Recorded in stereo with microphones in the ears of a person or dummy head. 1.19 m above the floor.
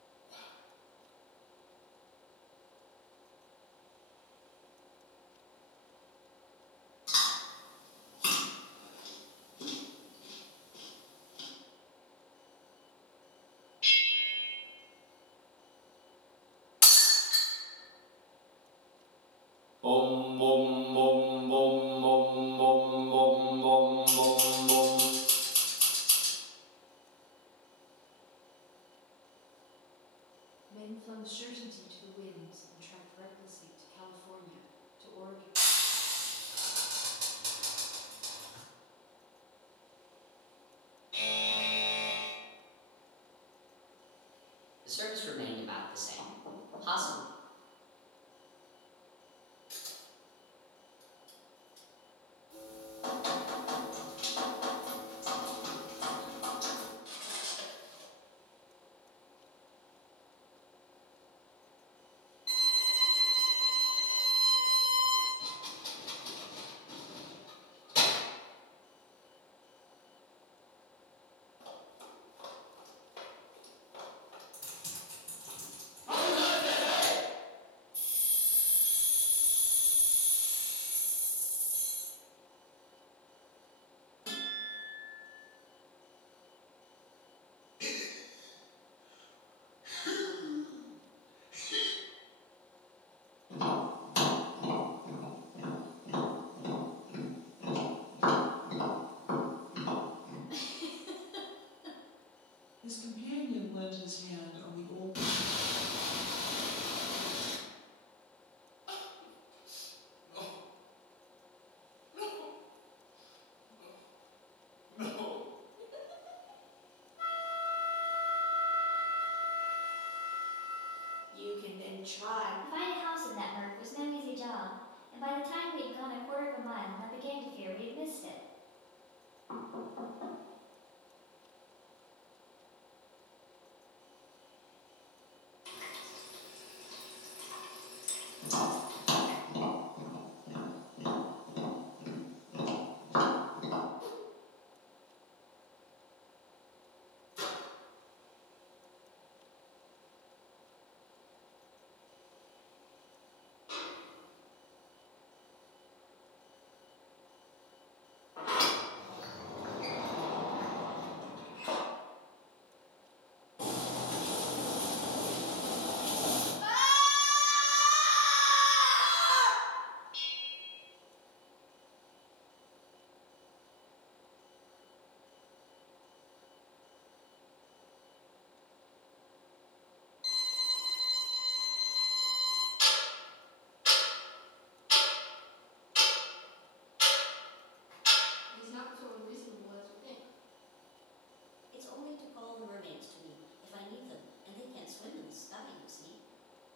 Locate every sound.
0.3 s whispering: 70° left (ahead or behind), 0.6 m
7.1 s chewing: 65° left (ahead or behind), 1.2 m
13.8 s a bell: 70° left (ahead or behind), 1.6 m
16.8 s breaking glass: 45° left (ahead or behind), 1.0 m
19.8 s singing: 60° right (ahead or behind), 0.6 m
24.1 s scissors: 45° left (ahead or behind), 1.8 m
30.7 s a woman speaking: 25° left (ahead or behind), 0.6 m
35.5 s frying: 45° right (ahead or behind), 0.9 m
41.1 s a buzzer: 30° left (ahead or behind), 1.6 m
44.9 s a man speaking: 25° right (ahead or behind), 0.6 m
46.2 s knocking: 40° left (ahead or behind), 1.4 m
49.7 s a camera shutter: 45° left (ahead or behind), 1.8 m
52.5 s dripping: 35° left (ahead or behind), 1.8 m
57.0 s cutlery clinking: 5° left (ahead or behind), 1.1 m
62.5 s a violin: 35° left (ahead or behind), 1.1 m
65.4 s a rattle: 30° left (ahead or behind), 1.4 m
71.6 s running footsteps: 50° left (ahead or behind), 1.8 m; by 74.4 s 30° left (ahead or behind), 2 m
74.5 s typing on a keyboard: 30° left (ahead or behind), 1.6 m
76.1 s a shout: 5° left (ahead or behind), 0.8 m
77.9 s keys jangling: 25° left (ahead or behind), 0.9 m
84.3 s a guitar: 20° left (ahead or behind), 1.1 m
87.8 s a gasp: 55° left (ahead or behind), 1.7 m
93.5 s tapping: 55° left (ahead or behind), 1.4 m
100.5 s a giggle: 15° left (ahead or behind), 0.9 m
102.8 s a woman speaking: 75° left (ahead or behind), 0.8 m
105.2 s an explosion: 45° left (ahead or behind), 1.1 m
108.9 s crying: 65° left (ahead or behind), 1.7 m
115.8 s a giggle: 30° right (ahead or behind), 0.7 m
117.2 s a flute: 35° left (ahead or behind), 1.5 m
121.3 s a woman speaking: 50° right (ahead or behind), 0.7 m
122.6 s a woman speaking: 10° left (ahead or behind), 0.7 m
129.5 s knocking: 50° left (ahead or behind), 1.0 m
135.7 s a running tap: 75° left (ahead or behind), 1.7 m
138.4 s tapping: 85° left, 0.9 m
144.0 s a whoosh: 65° left (ahead or behind), 0.6 m
147.4 s a microwave: 75° left (ahead or behind), 1.1 m
153.7 s a snare drum: 65° left (ahead or behind), 0.9 m
158.4 s a sliding door: 20° left (ahead or behind), 0.6 m
163.6 s boiling: 35° left (ahead or behind), 0.7 m
166.6 s a shout: 30° left (ahead or behind), 0.6 m
170.1 s a bell: 55° left (ahead or behind), 1.0 m
180.2 s a violin: 20° left (ahead or behind), 0.6 m
182.8 s ticking: 40° left (ahead or behind), 1.5 m
188.5 s a woman speaking: 70° left (ahead or behind), 1.4 m
191.7 s a woman speaking: 75° left (ahead or behind), 1.3 m